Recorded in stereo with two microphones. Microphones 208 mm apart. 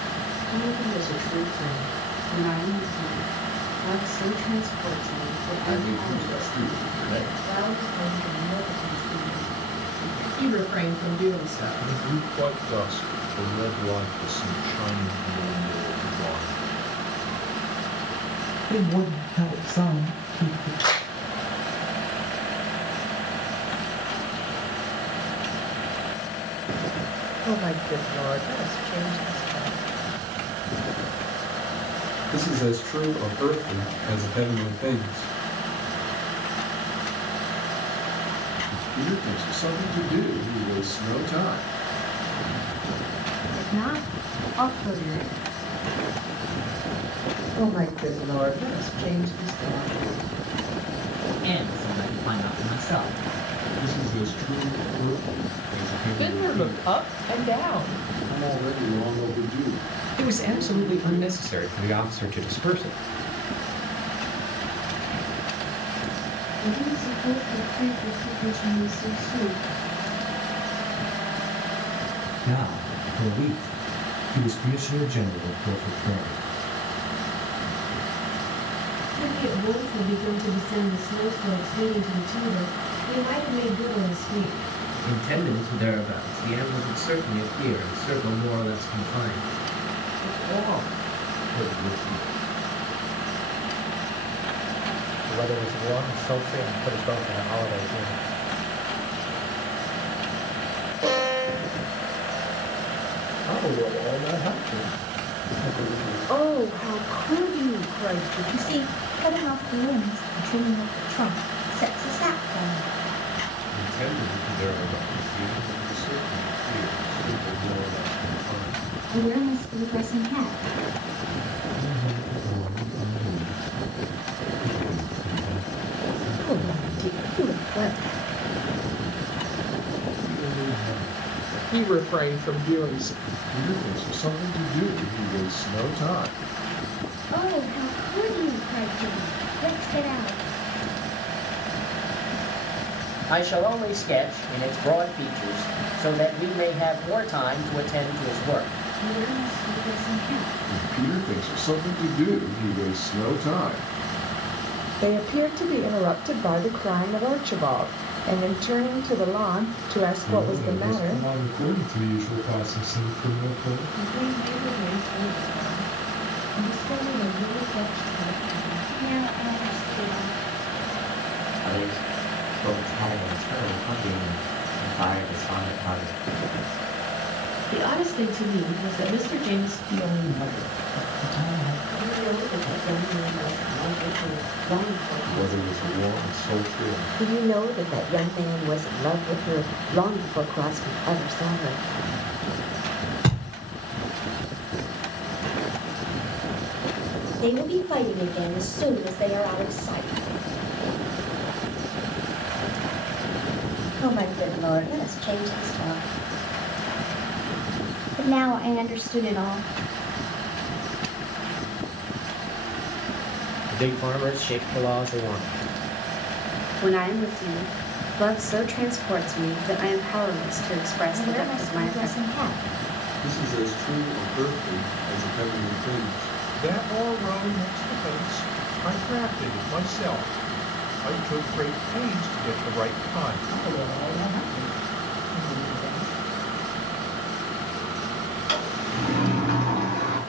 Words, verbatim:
Still the message went through. When I am with you, God so transports me that I am always with you. God is going to multitudes in you. He refrained from doing so. And it grew quite dusk. The red light was seen shining from the window of the barn. They would have some people. Oh my good Lord, let us change this track. This is as true of earthly as of heavenly things. Peter thinks of something to do he wastes no time. If not, I'll tell you. Oh my good Lord, let us change this talk. And so I can find out for myself. This is as true of earthly as of heavenly things. Fiddler looked up and down. I'm already long overdue. It was absolutely unnecessary for the officer to disperse it. I didn't suppose that fate would privilege me so soon. Now, for a week, he was Commissioner General of Guilford Prairie. If the wolves had begun to descend the snowslopes leading to the timber, we might have made good our escape. In ten minutes or thereabouts, the animals would certainly appear in a circle more or less confined. Wow. The weather was warm and sultry and pretty well for the holiday, too. How will all that happen? Oh, how could you? cried Dick. You see, cutting off the limbs and trimming up the trunk sets the sap down. In ten minutes or thereabouts, the animals would certainly appear in a circle more or less confined. I wear my split-dressing hat. Oh, my Dick, you are clever. We only have. He refrained from doing so. Peter thinks of something to do. He wastes no time. Oh, how could you? cried Jane. Let's get out. I shall only sketch in its broad features so that you may have more time to attend to his work. I wear my split-dressing hat. When Peter thinks of something to do, he wastes no time. They appeared to be interrupted by the crying of Archibald, and in turning to the lawn to ask what was the matter, come on according to the usual processing of criminal code. We made our way toward the barn and discovered a little thatched hut waiting. Now I understand. Others spoke of having an internal pumping and the fire despondent powder. The oddest thing to me was that Mister James Key only muttered, "But the tomahawk." He reeled and had down the windows and lugged into a long cloak. The weather was warm and sultry and... Do you know that that young man was in love with her long before Crosby ever saw her? They will be fighting again as soon as they are out of sight. Oh, my good Lord, let us change this talk. But now I understood it all. The big farmers shaped the law as they wanted. When I am with you, love so transports me that I am powerless to express the depth of my affection. This is as true of earthly as of heavenly things. That our row makes the fence. I crafted it myself. I took great pains to get the right kind. How will all that happen? I wonder then.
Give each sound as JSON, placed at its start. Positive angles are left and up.
{"t": 0.5, "sound": "a woman speaking", "side_deg": -25, "distance_m": 3.0}
{"t": 2.3, "sound": "a woman speaking", "side_deg": -20, "distance_m": 3.0}
{"t": 5.7, "sound": "a man speaking", "side_deg": -30, "distance_m": 5.0}
{"t": 7.4, "sound": "a woman speaking", "side_deg": -70, "distance_m": 5.0}
{"t": 10.4, "sound": "a woman speaking", "side_deg": -60, "distance_m": 5.5}
{"t": 11.8, "sound": "a man speaking", "side_deg": -25, "distance_m": 1.2}
{"t": 18.7, "sound": "a woman speaking", "side_deg": 20, "distance_m": 1.1}
{"t": 20.8, "sound": "a clap", "side_deg": 20, "distance_m": 0.9}
{"t": 27.4, "sound": "a woman speaking", "side_deg": 5, "distance_m": 1.0}
{"t": 32.3, "sound": "a man speaking", "side_deg": -15, "distance_m": 1.4}
{"t": 38.7, "sound": "a man speaking", "side_deg": -55, "distance_m": 3.0}
{"t": 43.5, "sound": "a woman speaking", "side_deg": 5, "distance_m": 2.5}
{"t": 47.6, "sound": "a woman speaking", "side_deg": -15, "distance_m": 4.0}
{"t": 51.4, "sound": "a man speaking", "side_deg": -50, "distance_m": 4.0}
{"t": 53.8, "sound": "a man speaking", "side_deg": 45, "distance_m": 3.0}
{"t": 56.0, "sound": "a woman speaking", "side_deg": 25, "distance_m": 1.1}
{"t": 58.3, "sound": "a man speaking", "side_deg": -55, "distance_m": 3.0}
{"t": 60.2, "sound": "a man speaking", "side_deg": -45, "distance_m": 1.3}
{"t": 66.6, "sound": "a woman speaking", "side_deg": 20, "distance_m": 3.0}
{"t": 72.5, "sound": "a man speaking", "side_deg": -45, "distance_m": 3.5}
{"t": 79.1, "sound": "a woman speaking", "side_deg": -35, "distance_m": 5.5}
{"t": 85.0, "sound": "a man speaking", "side_deg": -60, "distance_m": 5.0}
{"t": 90.2, "sound": "a man speaking", "side_deg": -50, "distance_m": 2.5}
{"t": 95.3, "sound": "a man speaking", "side_deg": -10, "distance_m": 1.0}
{"t": 101.0, "sound": "a violin", "side_deg": -15, "distance_m": 0.6}
{"t": 103.5, "sound": "a man speaking", "side_deg": 25, "distance_m": 1.5}
{"t": 106.3, "sound": "a woman speaking", "side_deg": 5, "distance_m": 0.9}
{"t": 108.5, "sound": "a woman speaking", "side_deg": 50, "distance_m": 1.6}
{"t": 113.7, "sound": "a man speaking", "side_deg": -60, "distance_m": 2.5}
{"t": 119.1, "sound": "a woman speaking", "side_deg": -25, "distance_m": 4.0}
{"t": 121.7, "sound": "a man speaking", "side_deg": -65, "distance_m": 4.0}
{"t": 126.4, "sound": "a woman speaking", "side_deg": 15, "distance_m": 1.1}
{"t": 130.2, "sound": "a man speaking", "side_deg": -50, "distance_m": 2.5}
{"t": 131.7, "sound": "a woman speaking", "side_deg": 20, "distance_m": 0.9}
{"t": 133.2, "sound": "a man speaking", "side_deg": 25, "distance_m": 1.2}
{"t": 137.3, "sound": "a woman speaking", "side_deg": 50, "distance_m": 1.6}
{"t": 143.3, "sound": "a man speaking", "side_deg": 15, "distance_m": 1.6}
{"t": 149.0, "sound": "a woman speaking", "side_deg": -50, "distance_m": 4.0}
{"t": 150.7, "sound": "a man speaking", "side_deg": 0, "distance_m": 2.5}
{"t": 155.0, "sound": "a woman speaking", "side_deg": -25, "distance_m": 1.0}
{"t": 160.3, "sound": "a man speaking", "side_deg": -65, "distance_m": 5.0}
{"t": 164.0, "sound": "a woman speaking", "side_deg": 40, "distance_m": 1.9}
{"t": 168.9, "sound": "a woman speaking", "side_deg": -65, "distance_m": 5.0}
{"t": 171.7, "sound": "a man speaking", "side_deg": -25, "distance_m": 2.5}
{"t": 177.7, "sound": "a woman speaking", "side_deg": -35, "distance_m": 4.5}
{"t": 179.9, "sound": "a man speaking", "side_deg": 30, "distance_m": 1.7}
{"t": 181.9, "sound": "a woman speaking", "side_deg": -35, "distance_m": 5.0}
{"t": 185.3, "sound": "a man speaking", "side_deg": -45, "distance_m": 1.3}
{"t": 187.2, "sound": "a woman speaking", "side_deg": -20, "distance_m": 0.9}
{"t": 193.2, "sound": "a thud", "side_deg": -65, "distance_m": 4.0}
{"t": 197.4, "sound": "a woman speaking", "side_deg": 25, "distance_m": 1.7}
{"t": 204.0, "sound": "a woman speaking", "side_deg": 25, "distance_m": 1.9}
{"t": 208.2, "sound": "a woman speaking", "side_deg": -10, "distance_m": 1.3}
{"t": 213.7, "sound": "a man speaking", "side_deg": 10, "distance_m": 1.1}
{"t": 216.8, "sound": "a woman speaking", "side_deg": 0, "distance_m": 1.7}
{"t": 221.1, "sound": "a woman speaking", "side_deg": -15, "distance_m": 1.3}
{"t": 223.2, "sound": "a man speaking", "side_deg": -15, "distance_m": 3.0}
{"t": 226.6, "sound": "a man speaking", "side_deg": 0, "distance_m": 1.4}
{"t": 233.5, "sound": "a man speaking", "side_deg": 45, "distance_m": 1.8}
{"t": 238.5, "sound": "a sliding door", "side_deg": -55, "distance_m": 3.5}